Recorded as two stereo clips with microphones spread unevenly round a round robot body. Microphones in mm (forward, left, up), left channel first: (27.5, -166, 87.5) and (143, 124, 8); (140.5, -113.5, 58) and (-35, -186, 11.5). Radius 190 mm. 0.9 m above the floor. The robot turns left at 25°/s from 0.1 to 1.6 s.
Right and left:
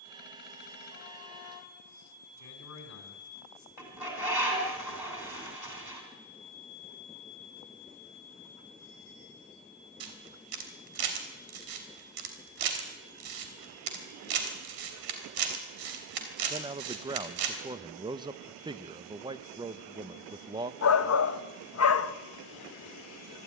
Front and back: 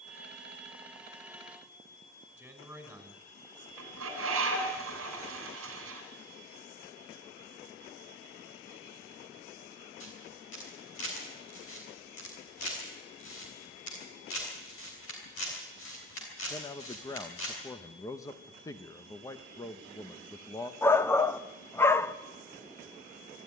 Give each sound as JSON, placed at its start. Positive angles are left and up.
{"t": 2.4, "sound": "a man speaking", "azimuth_deg": -75, "distance_m": 5.5}
{"t": 3.8, "sound": "a bird", "azimuth_deg": 155, "distance_m": 3.0}
{"t": 10.0, "sound": "a camera shutter", "azimuth_deg": 75, "distance_m": 3.5}
{"t": 16.5, "sound": "a man speaking", "azimuth_deg": 105, "distance_m": 0.8}
{"t": 20.8, "sound": "a shout", "azimuth_deg": -65, "distance_m": 1.2}